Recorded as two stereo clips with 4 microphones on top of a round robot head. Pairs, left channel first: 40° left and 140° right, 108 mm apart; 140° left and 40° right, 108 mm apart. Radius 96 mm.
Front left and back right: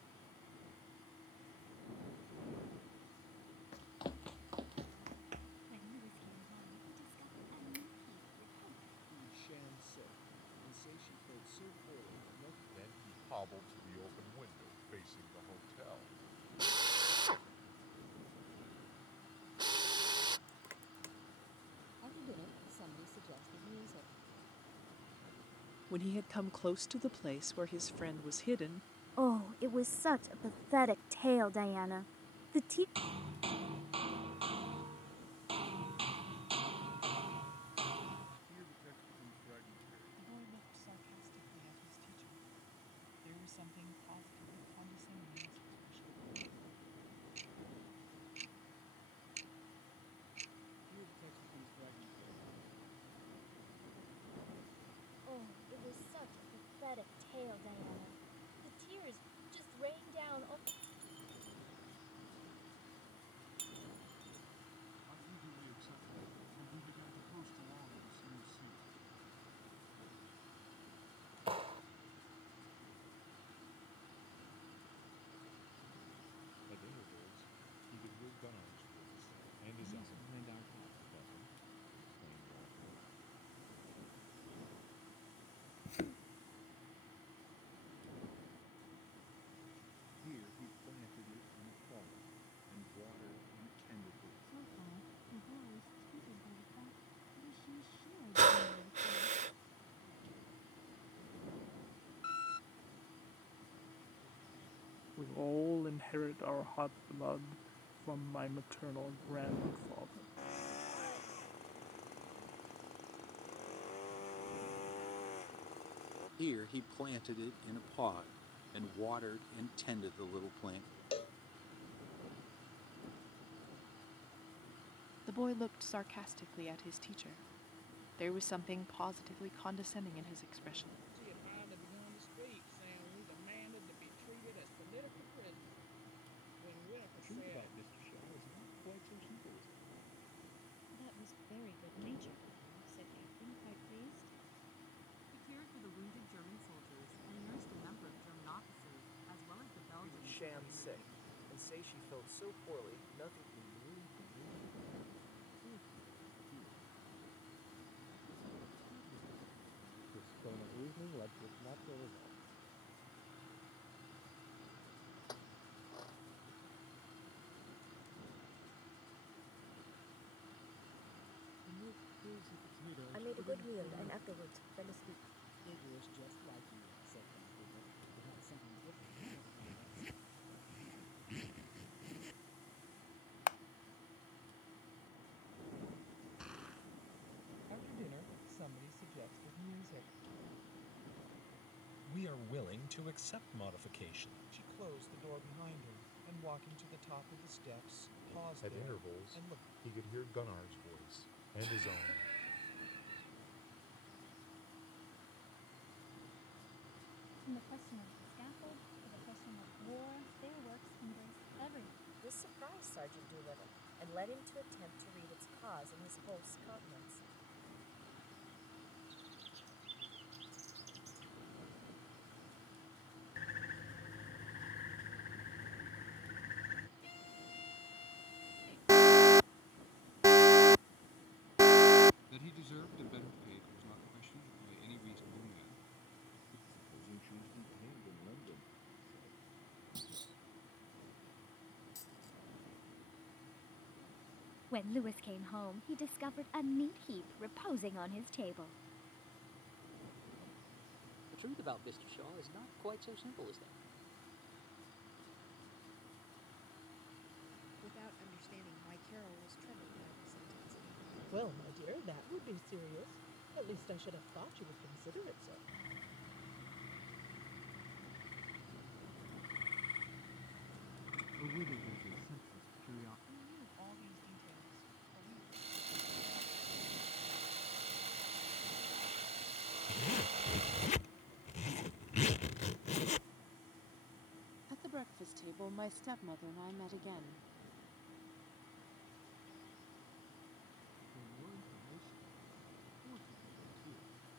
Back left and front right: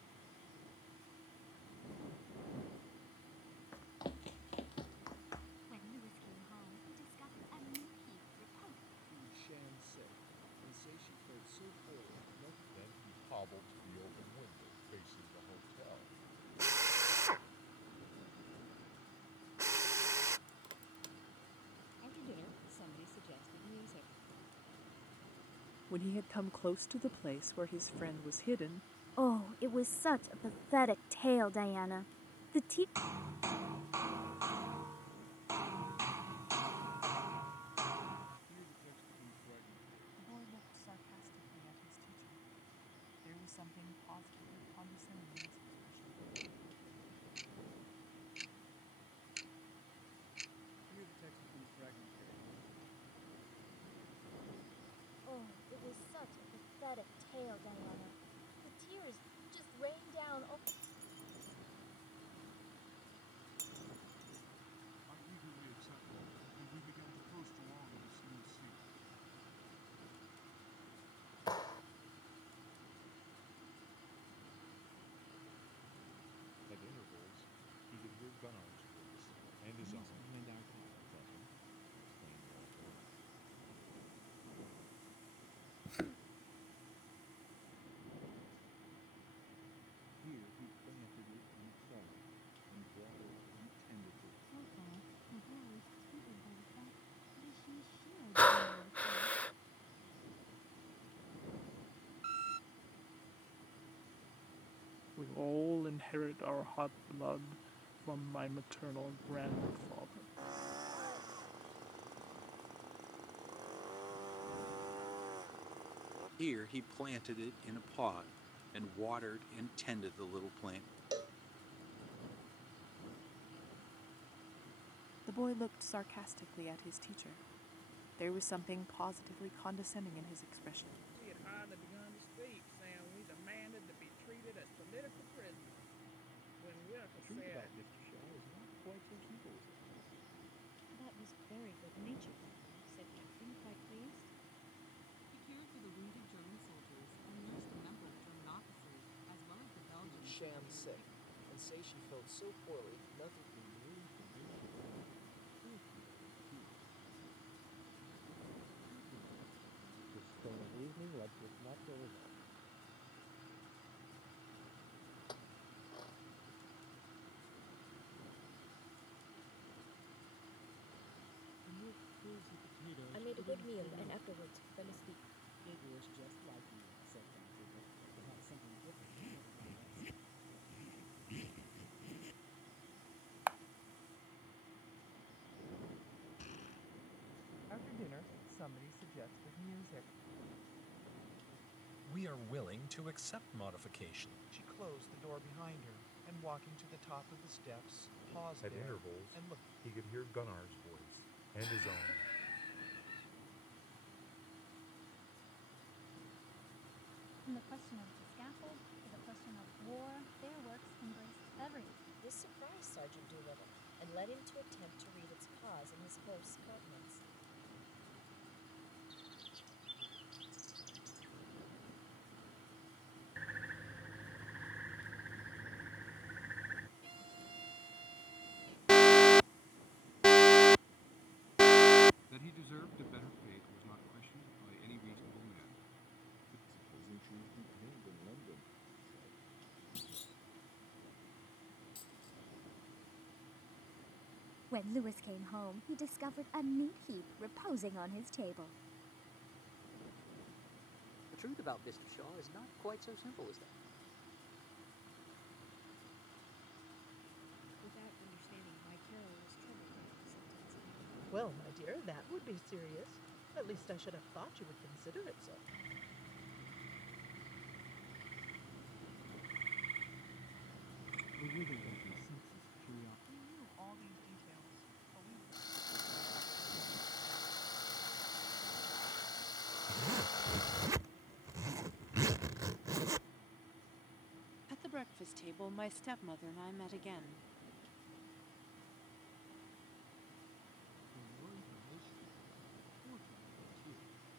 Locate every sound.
3.7 s running footsteps: 65° left; by 5.6 s 155° right
5.7 s a woman speaking: 135° right
7.7 s a finger snap: 65° right
9.1 s a man speaking: 5° right
12.7 s a man speaking: 135° left
16.6 s a drill: 100° right
20.5 s crushing: 75° right
22.0 s a woman speaking: 160° left
25.9 s a woman speaking: 125° left
29.2 s a woman speaking: 175° right
33.0 s hammering: 105° right
38.5 s a man speaking: 145° left
40.2 s a woman speaking: 150° right
45.4 s ticking: 125° right
50.9 s a man speaking: 100° right
55.3 s a woman speaking: 170° right
60.7 s breaking glass: 100° right
65.1 s a man speaking: 95° right
71.5 s a clap: 170° right
76.7 s a man speaking: 50° left
79.8 s a man speaking: 5° right
85.8 s a thud: 55° left
90.2 s a man speaking: 50° right
94.4 s a woman speaking: 90° left
98.3 s breathing: 140° right
102.2 s a squeak: 10° right
105.2 s a woman speaking: 35° left
110.4 s a drill: 15° left
116.4 s a man speaking: 55° left
121.1 s a cowbell: 10° left
125.3 s a woman speaking: 110° left
131.2 s a woman speaking: 110° right
137.2 s a man speaking: 35° left
140.9 s a woman speaking: 55° left
145.3 s a woman speaking: 105° left
150.0 s a man speaking: 110° left
153.5 s a man speaking: 5° right
160.1 s a man speaking: 5° right
165.3 s a clink: 90° left
171.7 s a man speaking: 170° left
173.1 s a woman speaking: 155° left
175.7 s a man speaking: straight ahead
179.0 s a zipper: 125° left
183.5 s a camera shutter: 35° left
186.4 s a gunshot: 135° left
187.7 s a woman speaking: 150° right
192.1 s a man speaking: 50° left
194.5 s a man speaking: 120° right
198.6 s a man speaking: 70° left
201.6 s laughter: 175° right
207.5 s a woman speaking: 55° left
212.2 s a woman speaking: 150° left
219.1 s a bird: 125° right
223.4 s a bird: 40° left
227.0 s a violin: 5° left
228.9 s an alarm: 145° right
232.3 s a man speaking: 65° left
236.7 s a man speaking: 20° left
239.9 s a clunk: 165° left
241.9 s a dropped coin: 100° left
244.7 s a woman speaking: 25° right
251.3 s a man speaking: 170° right
257.8 s a woman speaking: 125° left
261.3 s a woman speaking: 125° right
265.7 s a bird: 10° right
271.4 s a man speaking: 140° left
273.3 s a woman speaking: 115° right
275.5 s sawing: 165° right
279.9 s a zipper: 20° left
284.7 s a woman speaking: 135° right
291.1 s a man speaking: 90° right